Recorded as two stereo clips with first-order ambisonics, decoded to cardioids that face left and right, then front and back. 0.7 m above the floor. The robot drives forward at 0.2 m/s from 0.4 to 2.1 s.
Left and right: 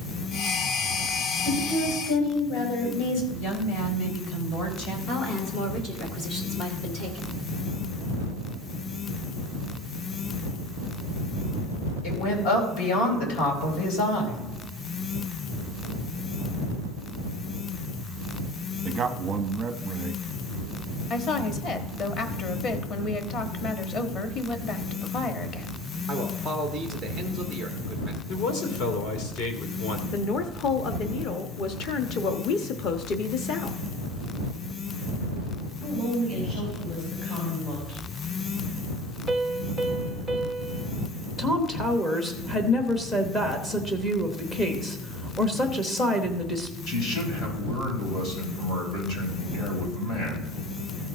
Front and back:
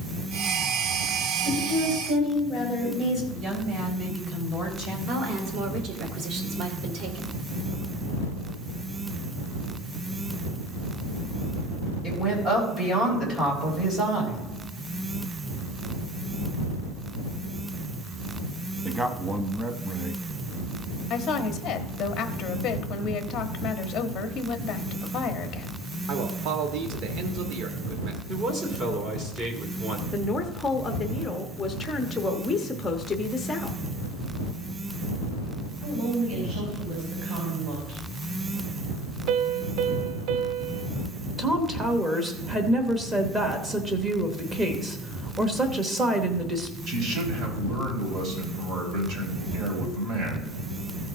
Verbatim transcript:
If you're a skinny, rather nasal young man may become Lord Chancellor. How Anne's more rigid requisitions might have been taken. It went up beyond the top of his eye. They got one rep ray. I saw his head, though after a bit, when we had talked matters over, he went back to the fire again. I will follow thee to the ends of the earth, good man. There was a fellow I stayed with once. The north pole of the needle was turned to what we supposed to be the south. How lonely and shelterless the common looked. Tom Towers had never said that, such a view of the case, or such a side in the dispute. She should have learned a lesson from our adventure in the air with the man.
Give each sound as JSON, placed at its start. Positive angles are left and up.
{"t": 1.4, "sound": "a woman speaking", "azimuth_deg": 95, "distance_m": 3.5}
{"t": 3.3, "sound": "a woman speaking", "azimuth_deg": 120, "distance_m": 3.0}
{"t": 5.1, "sound": "a woman speaking", "azimuth_deg": 145, "distance_m": 2.5}
{"t": 12.0, "sound": "a woman speaking", "azimuth_deg": 105, "distance_m": 4.0}
{"t": 18.9, "sound": "a man speaking", "azimuth_deg": -110, "distance_m": 0.7}
{"t": 21.1, "sound": "a woman speaking", "azimuth_deg": 45, "distance_m": 1.0}
{"t": 26.1, "sound": "a man speaking", "azimuth_deg": 175, "distance_m": 1.0}
{"t": 28.3, "sound": "a man speaking", "azimuth_deg": 115, "distance_m": 2.0}
{"t": 30.1, "sound": "a woman speaking", "azimuth_deg": 80, "distance_m": 0.8}
{"t": 35.8, "sound": "a woman speaking", "azimuth_deg": 160, "distance_m": 3.5}
{"t": 39.3, "sound": "a piano", "azimuth_deg": -175, "distance_m": 0.7}
{"t": 41.4, "sound": "a woman speaking", "azimuth_deg": 145, "distance_m": 1.0}
{"t": 46.9, "sound": "a man speaking", "azimuth_deg": 130, "distance_m": 4.0}